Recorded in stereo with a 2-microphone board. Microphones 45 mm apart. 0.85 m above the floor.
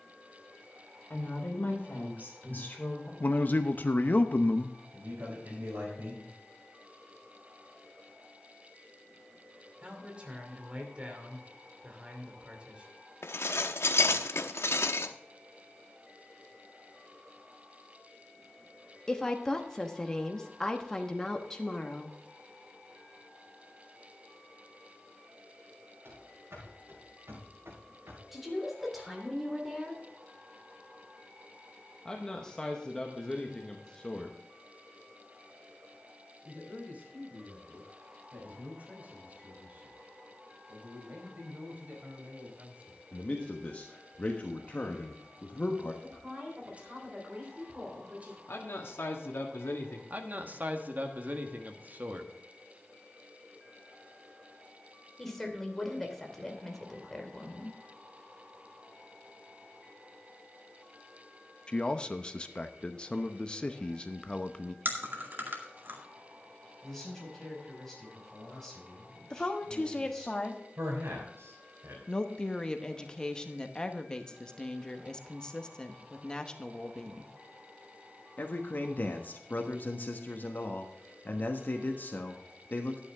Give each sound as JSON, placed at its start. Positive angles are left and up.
{"t": 1.1, "sound": "a woman speaking", "side_deg": 45, "distance_m": 4.0}
{"t": 3.2, "sound": "a man speaking", "side_deg": 45, "distance_m": 0.7}
{"t": 4.9, "sound": "a man speaking", "side_deg": -55, "distance_m": 5.0}
{"t": 9.8, "sound": "a man speaking", "side_deg": -25, "distance_m": 2.5}
{"t": 13.2, "sound": "dishes clattering", "side_deg": 85, "distance_m": 0.8}
{"t": 19.1, "sound": "a woman speaking", "side_deg": 15, "distance_m": 1.0}
{"t": 26.1, "sound": "running footsteps", "side_deg": -65, "distance_m": 6.0}
{"t": 28.3, "sound": "a woman speaking", "side_deg": 0, "distance_m": 3.5}
{"t": 32.0, "sound": "a man speaking", "side_deg": 15, "distance_m": 1.2}
{"t": 36.4, "sound": "a man speaking", "side_deg": -35, "distance_m": 4.5}
{"t": 43.1, "sound": "a man speaking", "side_deg": 35, "distance_m": 1.2}
{"t": 46.0, "sound": "a woman speaking", "side_deg": -35, "distance_m": 3.5}
{"t": 48.5, "sound": "a man speaking", "side_deg": 70, "distance_m": 1.6}
{"t": 50.1, "sound": "a man speaking", "side_deg": -45, "distance_m": 1.4}
{"t": 55.2, "sound": "a woman speaking", "side_deg": 10, "distance_m": 2.5}
{"t": 61.7, "sound": "a man speaking", "side_deg": 25, "distance_m": 0.7}
{"t": 64.8, "sound": "chewing", "side_deg": -60, "distance_m": 2.0}
{"t": 66.8, "sound": "a man speaking", "side_deg": 10, "distance_m": 4.5}
{"t": 69.3, "sound": "a woman speaking", "side_deg": 20, "distance_m": 1.4}
{"t": 70.8, "sound": "a man speaking", "side_deg": -80, "distance_m": 3.0}
{"t": 72.1, "sound": "a woman speaking", "side_deg": 20, "distance_m": 1.1}
{"t": 78.4, "sound": "a man speaking", "side_deg": 45, "distance_m": 1.3}